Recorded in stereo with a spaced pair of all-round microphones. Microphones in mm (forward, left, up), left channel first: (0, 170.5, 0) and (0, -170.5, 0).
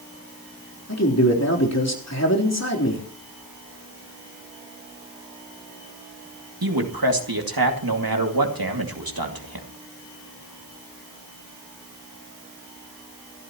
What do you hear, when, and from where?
0.9 s a man speaking: 45° left (ahead or behind), 3.5 m
6.6 s a man speaking: 80° right, 2.5 m